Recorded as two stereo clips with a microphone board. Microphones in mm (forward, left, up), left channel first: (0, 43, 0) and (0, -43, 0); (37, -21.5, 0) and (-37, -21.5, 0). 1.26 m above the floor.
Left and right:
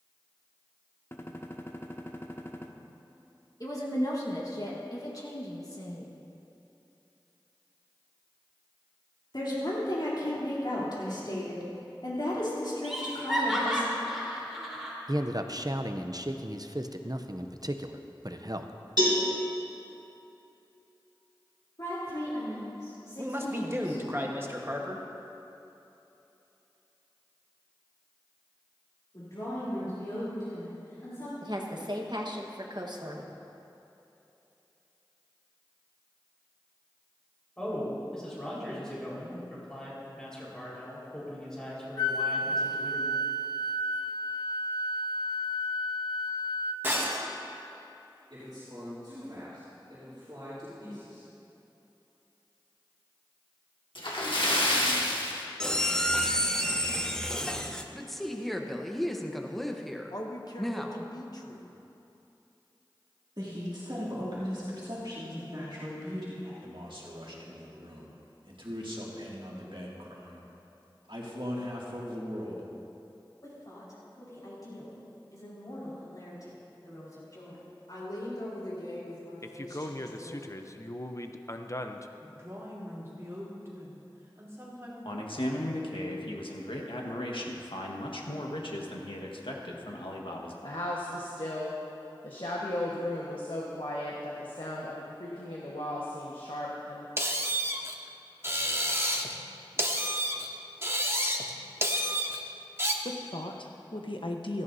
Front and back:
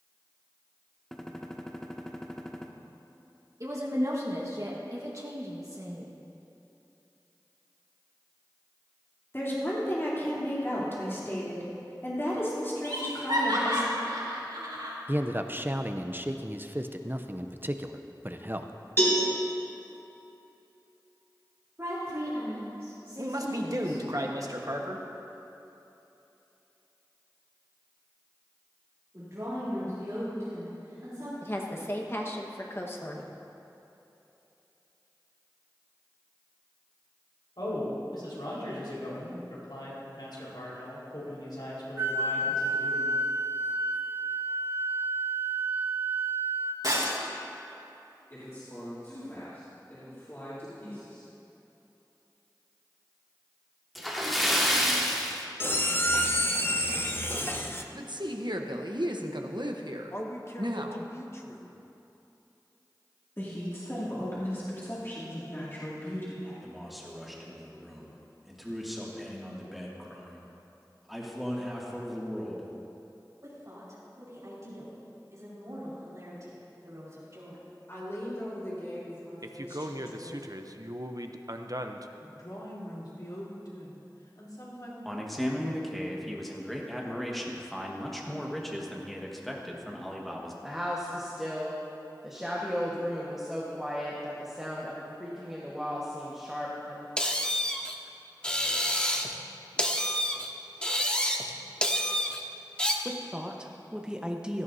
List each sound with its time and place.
1.1 s a gunshot: 80° left, 0.8 m
3.6 s a woman speaking: 135° left, 1.5 m
9.3 s a woman speaking: 55° left, 3 m
12.8 s laughter: straight behind, 4 m
15.1 s a man speaking: 120° right, 0.6 m
19.0 s a cowbell: 60° right, 3 m
21.8 s a woman speaking: 130° left, 3.5 m
23.2 s a man speaking: 150° right, 1.2 m
29.1 s a woman speaking: 135° left, 3.5 m
31.4 s a woman speaking: 60° right, 1.3 m
37.6 s a man speaking: 10° left, 4.5 m
42.0 s a flute: 125° left, 0.7 m
46.8 s breaking glass: 155° right, 2.5 m
48.3 s a man speaking: 55° right, 3.5 m
54.0 s a splash: 90° left, 1.7 m
55.6 s a squeak: 15° left, 0.7 m
57.9 s a woman speaking: 175° left, 1.0 m
60.1 s a man speaking: 50° left, 1.2 m
63.4 s a woman speaking: 60° right, 2.5 m
66.6 s a man speaking: 90° right, 2 m
73.4 s a woman speaking: 135° left, 5 m
77.9 s a woman speaking: 55° left, 4.5 m
79.4 s a man speaking: 145° left, 0.7 m
82.2 s a woman speaking: 35° right, 3.5 m
85.0 s a man speaking: 85° left, 1.5 m
90.6 s a woman speaking: 95° left, 1.4 m
97.2 s a squeak: 70° right, 0.8 m
103.0 s a woman speaking: 100° left, 1.0 m